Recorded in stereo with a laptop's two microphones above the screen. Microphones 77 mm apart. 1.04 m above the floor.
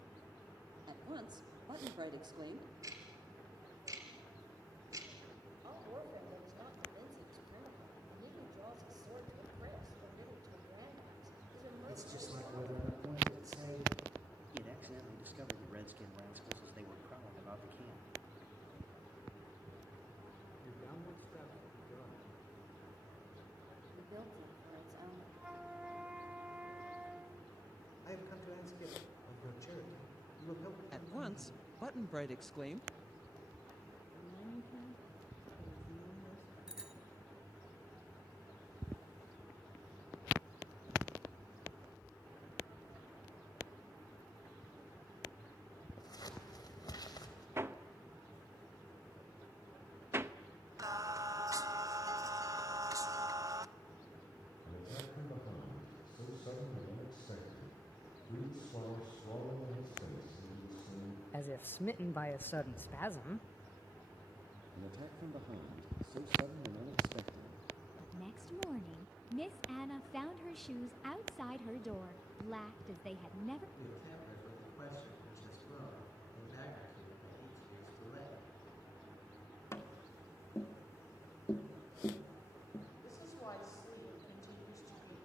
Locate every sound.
0.9 s a woman speaking: 75° right (ahead or behind), 3 m
2.8 s ticking: 45° right (ahead or behind), 3.5 m
5.6 s a woman speaking: 55° right (ahead or behind), 5.5 m
11.9 s a man speaking: 45° right (ahead or behind), 9.5 m
14.5 s a man speaking: 25° right (ahead or behind), 2.5 m
20.6 s a man speaking: 25° left (ahead or behind), 2.5 m
23.9 s a woman speaking: 55° right (ahead or behind), 3 m
25.3 s a flute: 15° right (ahead or behind), 1.5 m
28.1 s a man speaking: 45° left (ahead or behind), 4.5 m
30.9 s a woman speaking: 5° left (ahead or behind), 0.6 m
34.1 s a woman speaking: 35° left (ahead or behind), 1.7 m
36.7 s a bicycle bell: 10° right (ahead or behind), 2.5 m
46.0 s scissors: 60° left (ahead or behind), 3.5 m
47.6 s hammering: 30° right (ahead or behind), 0.7 m
50.8 s singing: 45° right (ahead or behind), 0.8 m
54.6 s a man speaking: 70° left (ahead or behind), 6.5 m
61.3 s a man speaking: 25° left (ahead or behind), 0.8 m
64.7 s a man speaking: 80° right, 2.0 m
68.0 s a woman speaking: centre (ahead or behind), 0.7 m
73.8 s a man speaking: 40° left (ahead or behind), 9.5 m
79.7 s tapping: 35° left (ahead or behind), 2 m
83.0 s a woman speaking: 45° left (ahead or behind), 6.5 m